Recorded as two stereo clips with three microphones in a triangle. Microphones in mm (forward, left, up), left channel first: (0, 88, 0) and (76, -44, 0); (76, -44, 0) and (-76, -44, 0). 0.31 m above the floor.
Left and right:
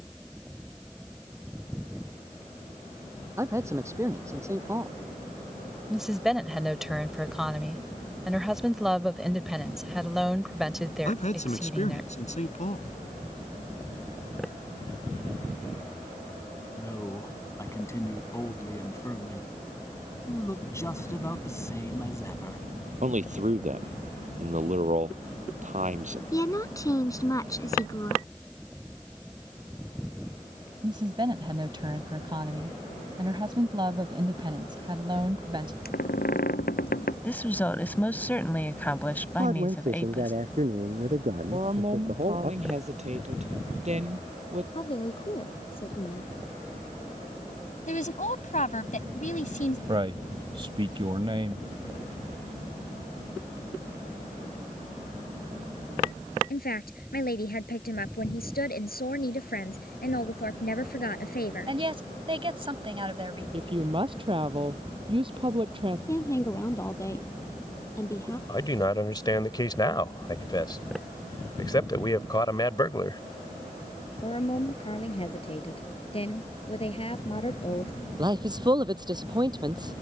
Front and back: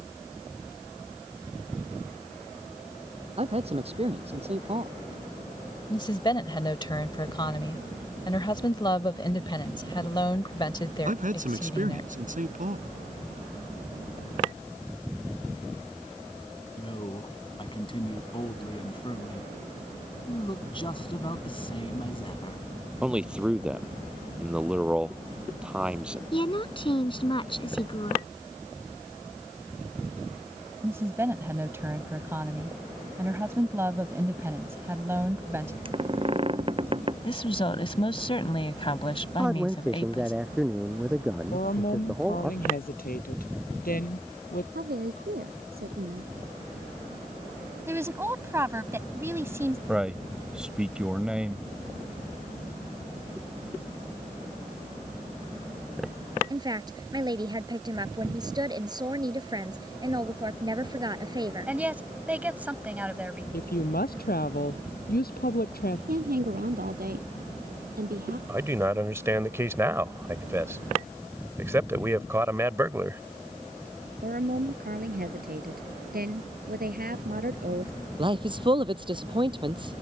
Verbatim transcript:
I've had some experience in Saint Paul. Missus Bennet had no turn for economy, and her husband's love of independence had alone prevented their I've had some experience there. in Saint Paul. No, I continued boldly and firmly. You look just about the same as ever. Only through them, in the literal times. He had not changed much as he grew up. Missus Bennet had no turn for economy, and her husband's love of independence had alone prevented. This result is most certainly accomplished by Todd means of fishing that afternoon with a gun. For a moment, the whole Pauline hesitated. Then, with how very queer, said he. There is an old proverb that really seems. Pray, speak your name. In fact, my lady had picked him up when he stood in sore need of friends, and Oglethorpe never forgot a favor. And yet, they get something out of their reading. If you must travel, use public transit. Can't hang around all day and be happy. I do not understand the case now, I confess, except that we have caught a mad burglar. For a moment, Carling hesitated. Then, with a half-muttered oath, life is full of its disappointments.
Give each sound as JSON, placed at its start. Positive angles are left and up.
{"t": 3.4, "sound": "a man speaking", "azimuth_deg": -130}
{"t": 5.9, "sound": "a woman speaking", "azimuth_deg": 25}
{"t": 11.1, "sound": "a man speaking", "azimuth_deg": 155}
{"t": 16.8, "sound": "a man speaking", "azimuth_deg": 50}
{"t": 23.0, "sound": "a man speaking", "azimuth_deg": -95}
{"t": 26.3, "sound": "a woman speaking", "azimuth_deg": 55}
{"t": 30.8, "sound": "a woman speaking", "azimuth_deg": -110}
{"t": 35.9, "sound": "a squeak", "azimuth_deg": 125}
{"t": 37.2, "sound": "a woman speaking", "azimuth_deg": 45}
{"t": 39.4, "sound": "a man speaking", "azimuth_deg": -95}
{"t": 41.5, "sound": "a woman speaking", "azimuth_deg": -15}
{"t": 44.8, "sound": "a woman speaking", "azimuth_deg": 175}
{"t": 47.9, "sound": "a woman speaking", "azimuth_deg": 110}
{"t": 49.9, "sound": "a man speaking", "azimuth_deg": -100}
{"t": 56.5, "sound": "a woman speaking", "azimuth_deg": 120}
{"t": 61.7, "sound": "a woman speaking", "azimuth_deg": -100}
{"t": 63.5, "sound": "a woman speaking", "azimuth_deg": -5}
{"t": 66.1, "sound": "a woman speaking", "azimuth_deg": -170}
{"t": 68.5, "sound": "a man speaking", "azimuth_deg": 130}
{"t": 74.2, "sound": "a woman speaking", "azimuth_deg": 170}
{"t": 78.2, "sound": "a man speaking", "azimuth_deg": -120}